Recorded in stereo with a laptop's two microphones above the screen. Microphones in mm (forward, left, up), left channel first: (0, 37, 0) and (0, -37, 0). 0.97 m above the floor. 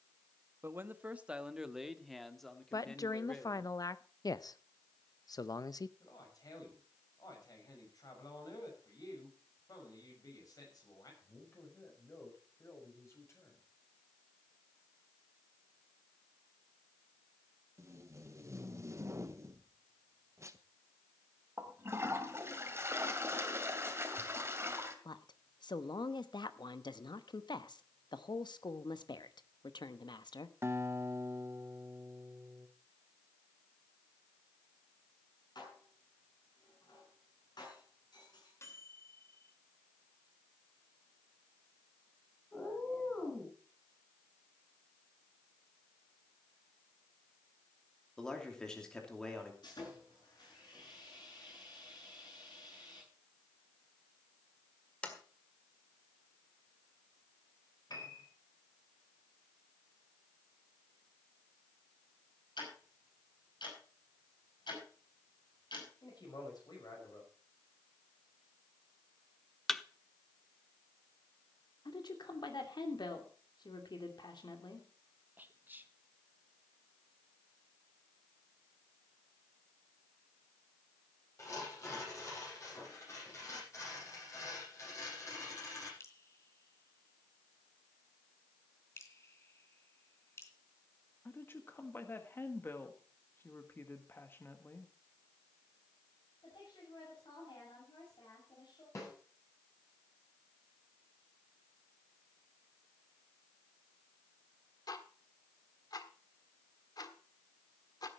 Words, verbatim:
But when the first Islander laid hands on the But companionway during the railing, final act, Yes, so long as he. But I tell you, I'd take any trouble on earth for you, if only you'd be a sensible animal. Perhaps note Elvin's return. But so long as that one does not confess, the whole school must bear it, returned the master. The larger fishes kept away on it. In a few moments, we were out of the road. How did you come by that handbill? She repeated passionately. H. How did you come by that handbill? She repeated passionately. The picture drew of a tall man on horseback and a short...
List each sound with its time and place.
0.6 s a man speaking: 35° right (ahead or behind), 1.0 m; by 3.7 s 15° left (ahead or behind), 2.5 m
2.7 s a woman speaking: 55° left (ahead or behind), 0.6 m
4.2 s a man speaking: 60° left (ahead or behind), 0.7 m
6.0 s a man speaking: 55° left (ahead or behind), 6 m
11.2 s a man speaking: 40° left (ahead or behind), 6.5 m
17.8 s tape being pulled: 40° right (ahead or behind), 0.8 m
21.6 s a toilet flushing: 35° right (ahead or behind), 2.5 m
25.1 s a woman speaking: 80° left, 0.9 m
30.6 s a guitar: 35° right (ahead or behind), 0.9 m
35.5 s dishes clattering: 70° left (ahead or behind), 6.5 m
38.6 s a microwave: 35° left (ahead or behind), 2.5 m
42.5 s a cat meowing: 20° left (ahead or behind), 3 m
48.2 s a man speaking: 10° left (ahead or behind), 2.5 m
49.6 s sawing: 70° left (ahead or behind), 8.5 m
55.0 s a sliding door: 15° left (ahead or behind), 1.7 m
57.9 s a piano: 65° left (ahead or behind), 4 m
62.6 s ticking: 85° left, 5.5 m
66.0 s a man speaking: 65° left (ahead or behind), 5.5 m
69.7 s a thud: 5° left (ahead or behind), 0.9 m
71.8 s a woman speaking: 80° left, 2.5 m
75.4 s whispering: 25° right (ahead or behind), 1.3 m
81.4 s tearing paper: 40° left (ahead or behind), 9 m
86.0 s dripping: 35° left (ahead or behind), 3 m
91.2 s a woman speaking: 30° left (ahead or behind), 1.3 m
96.4 s a woman speaking: 80° left, 6.5 m
99.0 s a snare drum: 45° left (ahead or behind), 8 m
104.9 s ticking: 60° left (ahead or behind), 1.6 m